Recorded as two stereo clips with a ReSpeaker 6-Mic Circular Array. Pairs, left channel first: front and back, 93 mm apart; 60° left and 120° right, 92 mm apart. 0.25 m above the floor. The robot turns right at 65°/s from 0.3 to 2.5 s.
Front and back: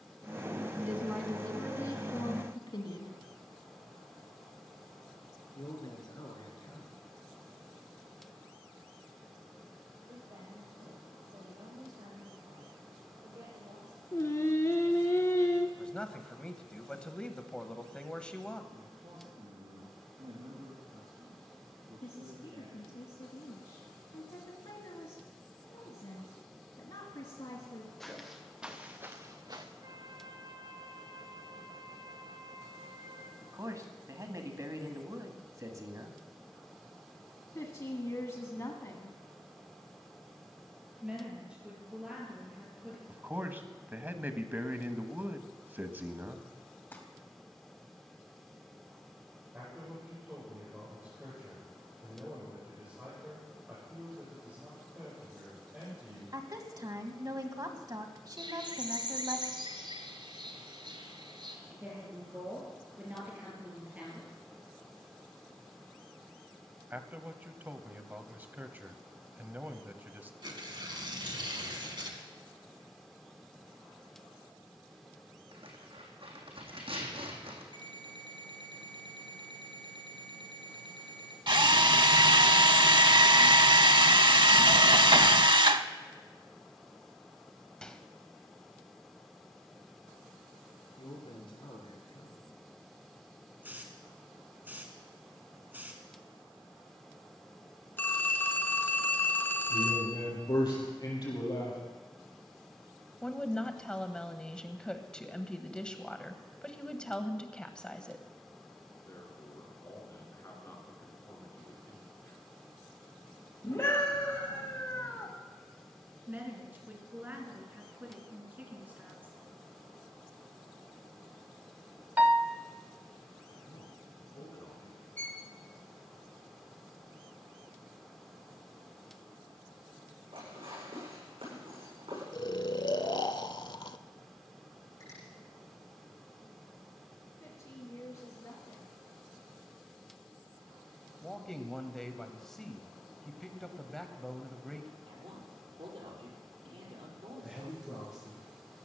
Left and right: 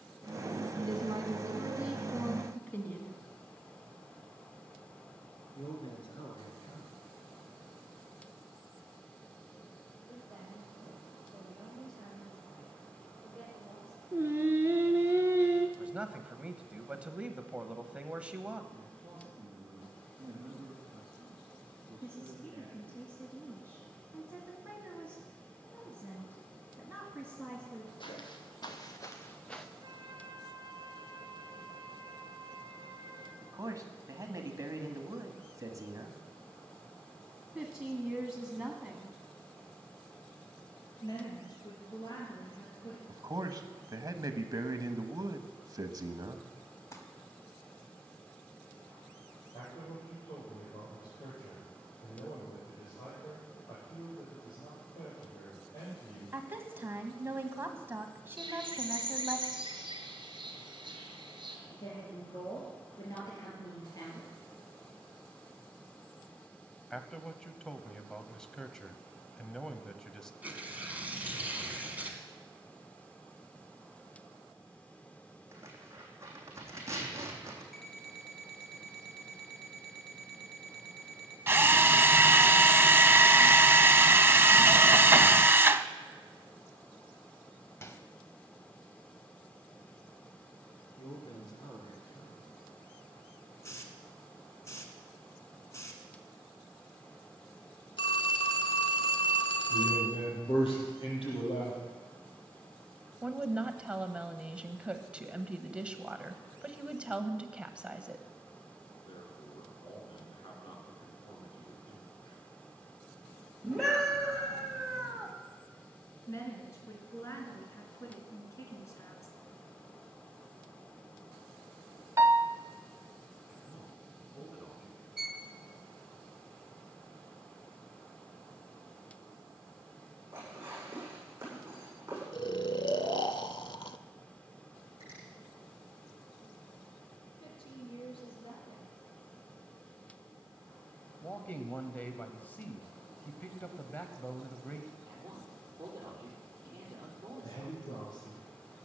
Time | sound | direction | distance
0.8 | a woman speaking | 115° right | 2.5 m
5.5 | a man speaking | 40° left | 3.5 m
10.1 | a woman speaking | 145° left | 8 m
14.1 | singing | 55° right | 1.4 m
15.8 | a man speaking | 65° right | 1.2 m
18.7 | a man speaking | straight behind | 3 m
22.0 | a woman speaking | 15° right | 2 m
28.0 | footsteps | 85° left | 3 m
29.8 | a flute | 155° right | 1.9 m
33.4 | a man speaking | 150° right | 1.8 m
37.5 | a woman speaking | 45° right | 1.5 m
41.0 | a woman speaking | 100° left | 4 m
43.1 | a man speaking | 120° right | 1.2 m
46.9 | crumpling | 50° left | 1.7 m
49.5 | a man speaking | 110° left | 8 m
56.3 | a woman speaking | 175° right | 1.9 m
58.4 | a bird | 150° right | 3 m
61.7 | a woman speaking | 110° left | 4 m
66.9 | a man speaking | 135° left | 1.1 m
70.4 | tearing paper | 170° left | 2 m
75.5 | tearing paper | straight behind | 3.5 m
77.7 | an alarm clock | 150° left | 2.5 m
81.5 | a drill | straight behind | 0.6 m
87.8 | a microwave | 70° left | 0.9 m
91.0 | a man speaking | 20° left | 3.5 m
93.6 | a hiss | 115° left | 1.8 m
98.0 | a phone ringing | 65° left | 1.4 m
99.7 | a man speaking | 40° left | 6 m
103.2 | a woman speaking | 65° right | 1.2 m
109.1 | a man speaking | 50° left | 3.5 m
113.6 | a scream | 25° right | 1.6 m
116.3 | a woman speaking | 115° left | 3.5 m
122.2 | a piano | 125° right | 0.8 m
123.5 | a man speaking | 40° right | 2.5 m
125.2 | a violin | 45° right | 1.6 m
130.3 | dishes clattering | 175° left | 9 m
132.3 | snoring | 30° left | 0.6 m
135.0 | a finger snap | 55° left | 9.5 m
137.4 | a woman speaking | 55° left | 4.5 m
141.2 | a man speaking | 75° left | 1.0 m
145.1 | a man speaking | straight behind | 5.5 m
147.4 | a man speaking | 95° left | 4 m